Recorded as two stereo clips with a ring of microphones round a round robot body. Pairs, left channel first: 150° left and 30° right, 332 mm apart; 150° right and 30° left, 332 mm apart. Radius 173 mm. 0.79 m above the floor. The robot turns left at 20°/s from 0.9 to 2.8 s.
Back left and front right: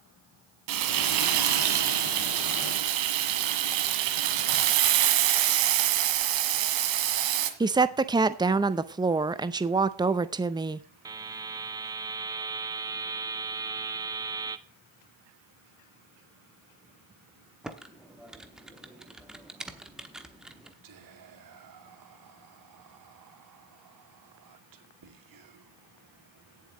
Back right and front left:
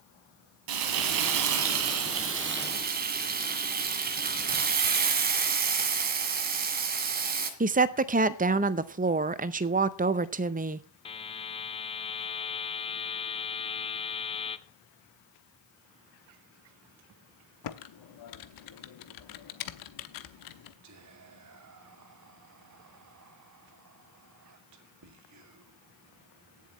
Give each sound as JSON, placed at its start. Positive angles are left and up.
{"t": 0.7, "sound": "frying", "azimuth_deg": 5, "distance_m": 1.8}
{"t": 7.6, "sound": "a woman speaking", "azimuth_deg": 30, "distance_m": 0.6}
{"t": 11.1, "sound": "a buzzer", "azimuth_deg": -95, "distance_m": 0.7}
{"t": 17.6, "sound": "typing on a keyboard", "azimuth_deg": -120, "distance_m": 1.0}
{"t": 20.8, "sound": "whispering", "azimuth_deg": -5, "distance_m": 2.5}